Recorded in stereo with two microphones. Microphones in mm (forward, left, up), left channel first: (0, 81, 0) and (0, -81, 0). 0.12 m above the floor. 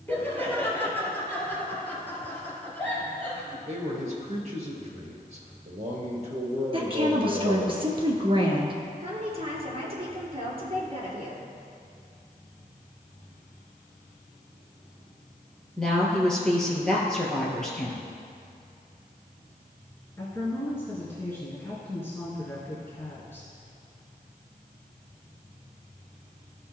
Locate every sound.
0.1 s laughter: 10° left (ahead or behind), 2.5 m
3.7 s a man speaking: 45° right (ahead or behind), 2.5 m
6.7 s a woman speaking: 35° right (ahead or behind), 1.9 m
9.0 s a woman speaking: 35° right (ahead or behind), 2.5 m
15.8 s a woman speaking: 5° left (ahead or behind), 2 m
20.2 s a woman speaking: 15° left (ahead or behind), 1.8 m